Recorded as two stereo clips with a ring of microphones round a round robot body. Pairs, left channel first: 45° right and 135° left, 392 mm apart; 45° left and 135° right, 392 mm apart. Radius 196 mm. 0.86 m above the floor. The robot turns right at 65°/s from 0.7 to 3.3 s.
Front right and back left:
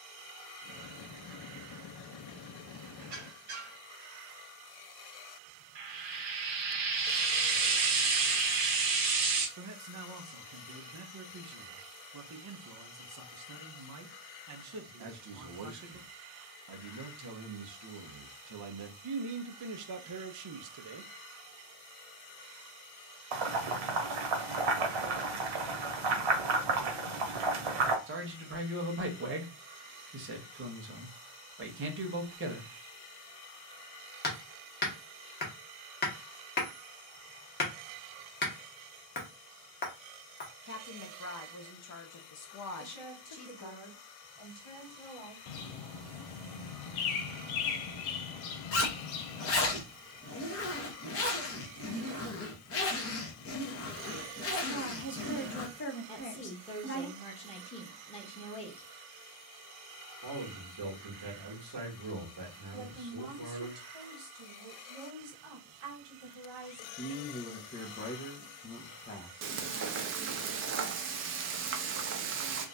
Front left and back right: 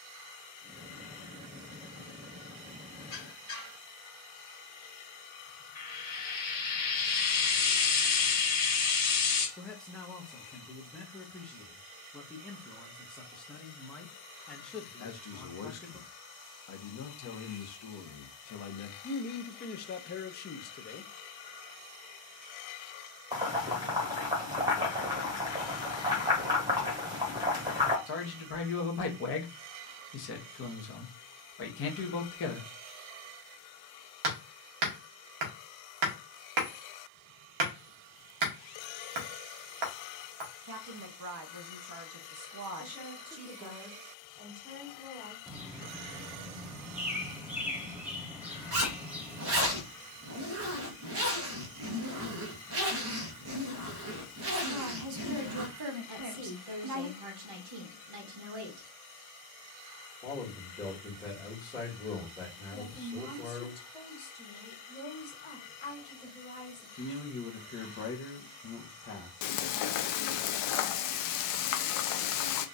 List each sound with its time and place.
3.0 s a squeak: 100° left, 1.6 m; by 3.8 s 120° left, 1.6 m
5.8 s frying: 110° left, 1.3 m
9.6 s a man speaking: 130° left, 0.7 m
15.0 s a man speaking: 90° left, 0.9 m
19.0 s a man speaking: 105° left, 0.6 m
23.3 s boiling: 145° left, 1.0 m
28.1 s a man speaking: 90° left, 0.9 m
34.2 s hammering: 110° right, 1.1 m
40.6 s a woman speaking: 90° right, 0.6 m
42.8 s a woman speaking: 50° right, 1.6 m
45.5 s a bird: 50° right, 0.6 m
48.7 s a zipper: 90° right, 0.9 m
54.7 s a woman speaking: 100° right, 0.8 m
56.1 s a woman speaking: 120° right, 1.2 m
60.2 s a man speaking: 120° left, 1.4 m
62.7 s a woman speaking: 120° left, 1.6 m
67.0 s a man speaking: 5° left, 0.7 m
69.4 s frying: 80° left, 0.5 m